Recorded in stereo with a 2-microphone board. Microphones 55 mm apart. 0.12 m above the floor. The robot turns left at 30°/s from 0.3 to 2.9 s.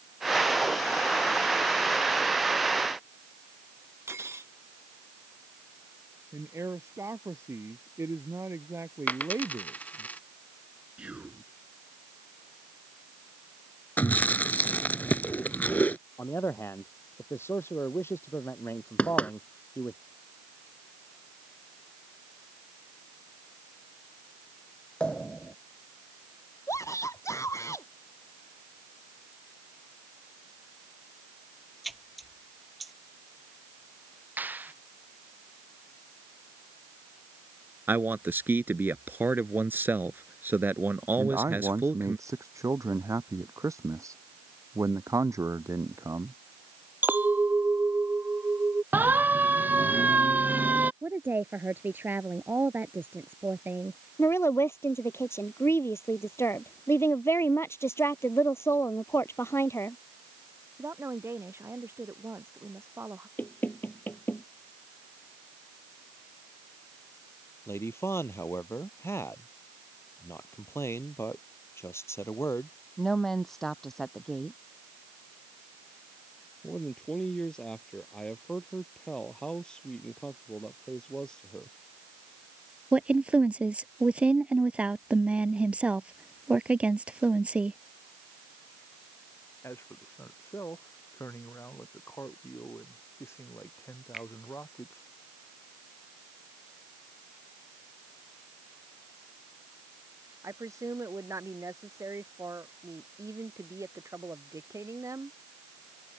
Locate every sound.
4.1 s cutlery clinking: 50° right (ahead or behind)
6.3 s a man speaking: 60° right (ahead or behind)
9.1 s a dropped coin: 30° left (ahead or behind)
11.0 s whispering: 25° right (ahead or behind)
14.0 s chewing: 30° left (ahead or behind)
16.2 s a man speaking: 50° left (ahead or behind)
19.0 s knocking: 25° left (ahead or behind)
25.0 s a pop: 20° left (ahead or behind)
26.7 s a shout: 70° left (ahead or behind)
31.8 s a splash: centre (ahead or behind)
34.4 s a clap: 35° right (ahead or behind)
37.9 s a man speaking: 40° right (ahead or behind)
41.2 s a man speaking: 75° right (ahead or behind)
47.0 s a clink: 35° right (ahead or behind)
48.9 s a siren: 35° right (ahead or behind); by 50.9 s 30° right (ahead or behind)
51.0 s a woman speaking: 40° right (ahead or behind)
54.2 s a woman speaking: 55° left (ahead or behind)
60.8 s a woman speaking: 50° right (ahead or behind)
63.4 s knocking: 35° left (ahead or behind)
67.7 s a man speaking: 55° left (ahead or behind)
73.0 s a woman speaking: 5° left (ahead or behind)
76.6 s a man speaking: 15° left (ahead or behind)
82.9 s a woman speaking: 20° right (ahead or behind)
89.6 s a man speaking: 55° left (ahead or behind)
94.1 s a finger snap: centre (ahead or behind)
100.4 s a woman speaking: 70° right (ahead or behind)